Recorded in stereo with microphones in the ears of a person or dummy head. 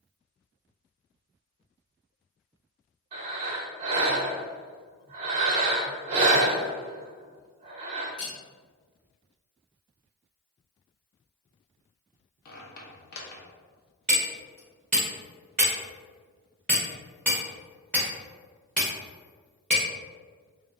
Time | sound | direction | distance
3.1 | breathing | 35° right (ahead or behind) | 0.6 m
8.2 | cutlery clinking | 55° left (ahead or behind) | 1.4 m
12.4 | a squeak | 60° left (ahead or behind) | 0.8 m
14.1 | hammering | centre (ahead or behind) | 0.7 m